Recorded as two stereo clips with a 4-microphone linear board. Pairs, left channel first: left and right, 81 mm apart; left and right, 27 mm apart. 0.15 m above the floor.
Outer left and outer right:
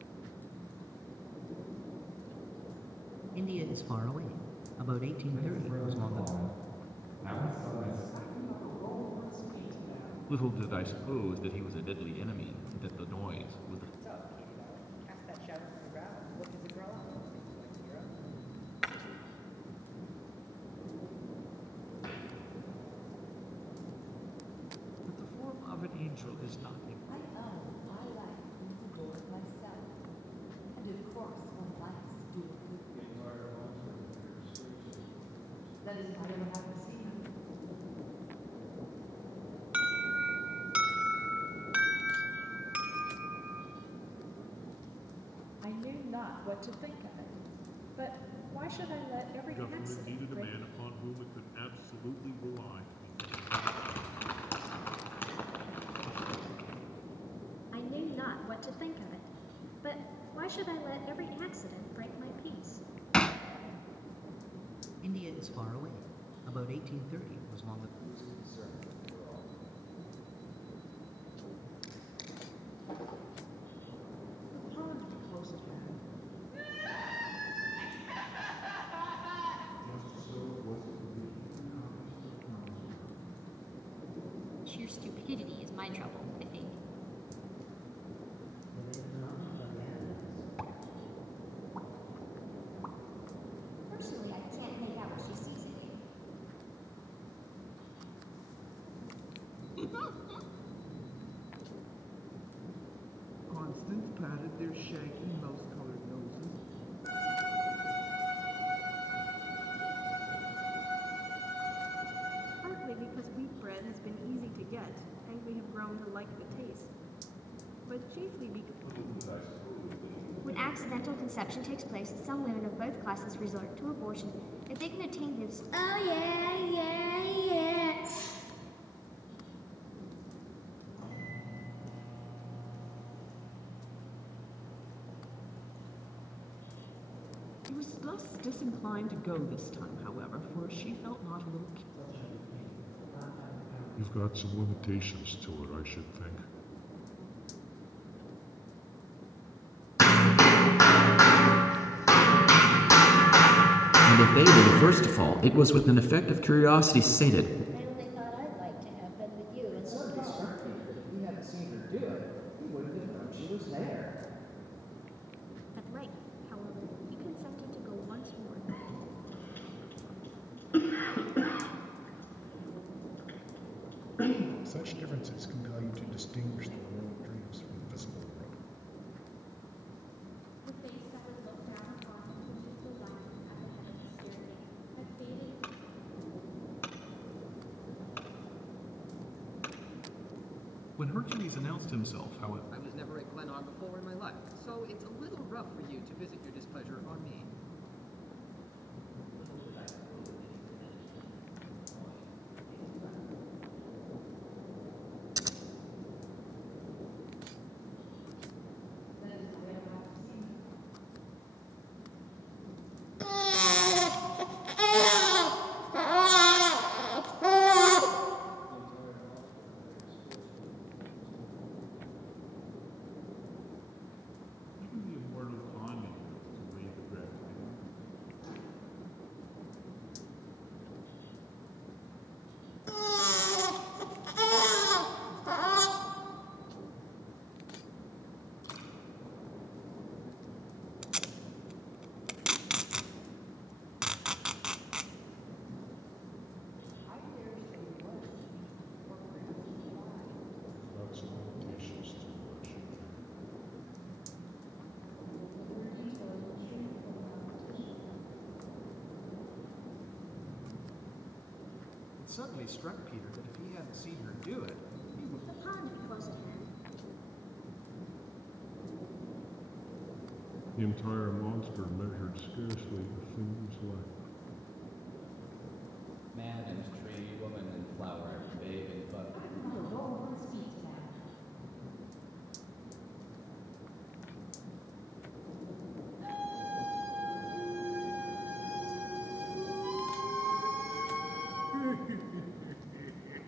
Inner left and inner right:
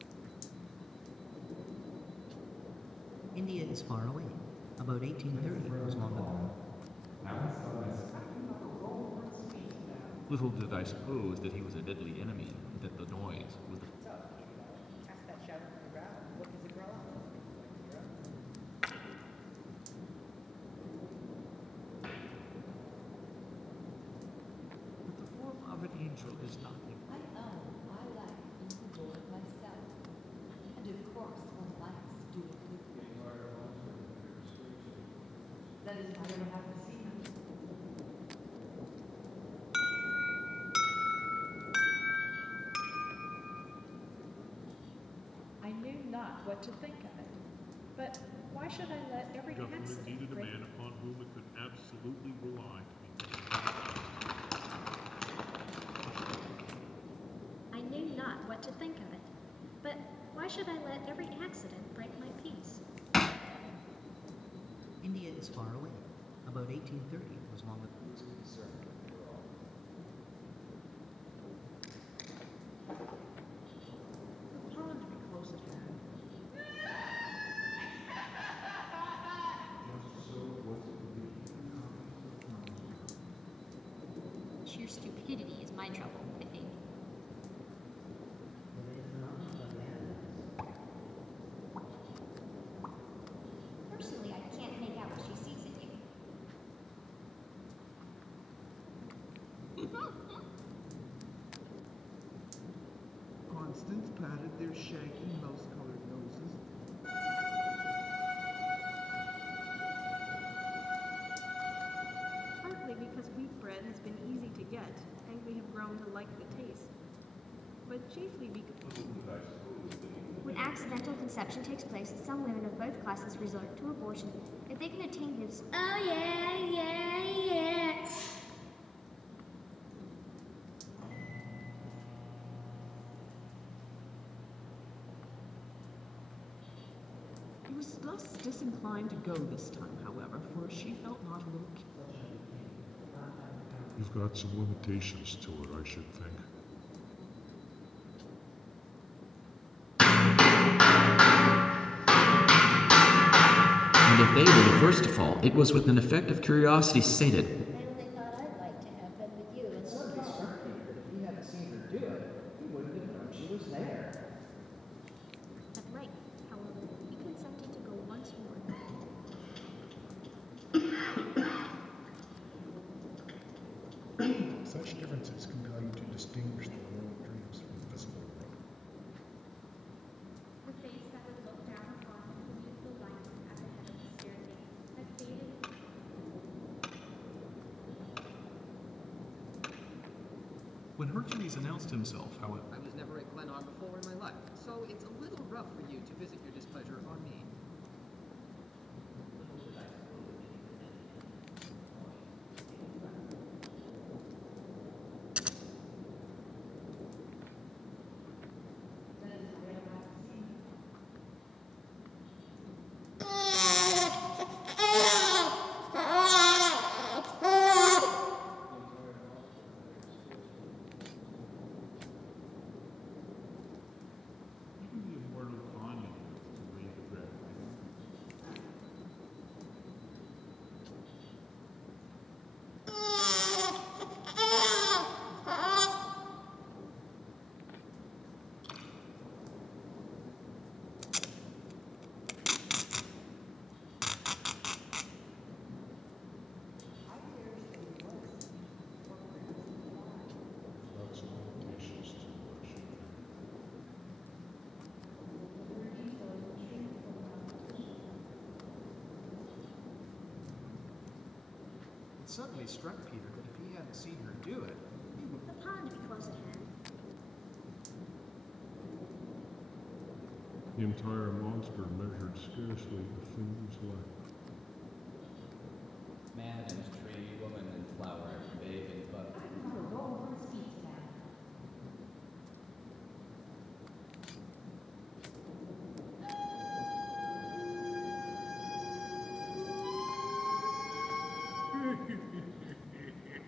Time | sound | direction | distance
3.4 | a man speaking | 20° right (ahead or behind) | 1.1 m
5.3 | a man speaking | 15° right (ahead or behind) | 10 m
8.1 | a woman speaking | 80° left | 9.5 m
10.3 | a man speaking | 20° left (ahead or behind) | 1.3 m
14.0 | a man speaking | 15° left (ahead or behind) | 3.5 m
18.8 | breaking glass | centre (ahead or behind) | 1.3 m
22.0 | a cupboard door | 50° left (ahead or behind) | 6 m
25.1 | a man speaking | 5° left (ahead or behind) | 1.5 m
27.1 | a woman speaking | 35° left (ahead or behind) | 4.5 m
32.9 | a man speaking | 5° right (ahead or behind) | 9 m
35.8 | a woman speaking | 40° left (ahead or behind) | 9.5 m
39.7 | an alarm | 15° right (ahead or behind) | 1.8 m
45.6 | a woman speaking | 40° right (ahead or behind) | 2.5 m
49.5 | a man speaking | 35° left (ahead or behind) | 1.5 m
53.2 | crumpling | 25° left (ahead or behind) | 1.6 m
57.7 | a woman speaking | 35° left (ahead or behind) | 1.7 m
63.1 | hammering | 15° left (ahead or behind) | 0.7 m
65.0 | a man speaking | 10° right (ahead or behind) | 1.3 m
68.0 | a man speaking | 20° left (ahead or behind) | 5 m
71.8 | a drawer | 80° left | 2.5 m
74.5 | a woman speaking | 55° left (ahead or behind) | 2.5 m
76.5 | crying | 5° right (ahead or behind) | 5 m
79.8 | a man speaking | 55° left (ahead or behind) | 9 m
84.7 | a woman speaking | 15° right (ahead or behind) | 1.2 m
88.7 | a man speaking | 50° left (ahead or behind) | 6 m
90.6 | a pop | 5° left (ahead or behind) | 1.6 m
93.9 | a woman speaking | 40° right (ahead or behind) | 5 m
99.8 | a giggle | 10° left (ahead or behind) | 0.9 m
103.5 | a woman speaking | 20° right (ahead or behind) | 1.5 m
107.0 | a violin | 40° left (ahead or behind) | 9 m
112.6 | a woman speaking | 30° right (ahead or behind) | 1.2 m
118.8 | a man speaking | 75° left (ahead or behind) | 7.5 m
120.4 | a woman speaking | 10° left (ahead or behind) | 1.3 m
125.7 | singing | 40° left (ahead or behind) | 1.6 m
128.0 | cutlery clinking | 35° left (ahead or behind) | 8.5 m
131.0 | a microwave | 55° left (ahead or behind) | 6 m
137.7 | a woman speaking | 15° left (ahead or behind) | 1.3 m
141.9 | a man speaking | 50° left (ahead or behind) | 7 m
144.0 | a man speaking | 20° left (ahead or behind) | 1.1 m
150.0 | hammering | 40° left (ahead or behind) | 1.6 m
154.1 | a man speaking | 35° left (ahead or behind) | 1.2 m
157.7 | a woman speaking | 15° right (ahead or behind) | 3.5 m
159.8 | a man speaking | 35° right (ahead or behind) | 4 m
165.8 | a woman speaking | 15° right (ahead or behind) | 1.5 m
168.7 | a cough | 25° left (ahead or behind) | 2.0 m
174.7 | a man speaking | centre (ahead or behind) | 2 m
180.6 | a woman speaking | 55° left (ahead or behind) | 2.5 m
185.6 | a clunk | 30° left (ahead or behind) | 1.4 m
191.0 | a man speaking | 20° left (ahead or behind) | 1.2 m
192.7 | a man speaking | 15° left (ahead or behind) | 1.2 m
199.4 | a man speaking | 35° left (ahead or behind) | 9 m
205.4 | scissors | 50° right (ahead or behind) | 0.5 m
209.2 | a woman speaking | 50° left (ahead or behind) | 6 m
213.2 | a baby crying | 15° left (ahead or behind) | 1.3 m
218.7 | a man speaking | 75° left (ahead or behind) | 5.5 m
224.8 | a man speaking | 20° left (ahead or behind) | 1.9 m
228.4 | a microwave | 75° left (ahead or behind) | 5.5 m
232.9 | a baby crying | 30° left (ahead or behind) | 1.1 m
238.6 | a dropped coin | 45° left (ahead or behind) | 3 m
241.0 | tape being pulled | 10° right (ahead or behind) | 0.6 m
247.1 | a woman speaking | 20° right (ahead or behind) | 8 m
250.8 | a man speaking | 10° left (ahead or behind) | 5 m
255.6 | a woman speaking | 70° left (ahead or behind) | 5.5 m
262.2 | a man speaking | 20° left (ahead or behind) | 1.5 m
265.5 | a woman speaking | 50° left (ahead or behind) | 2 m
270.8 | a man speaking | 20° left (ahead or behind) | 1.2 m
276.3 | a man speaking | 20° right (ahead or behind) | 4 m
279.3 | a woman speaking | 75° left (ahead or behind) | 4.5 m
286.2 | a scream | 25° right (ahead or behind) | 6 m
291.7 | laughter | 45° right (ahead or behind) | 1.9 m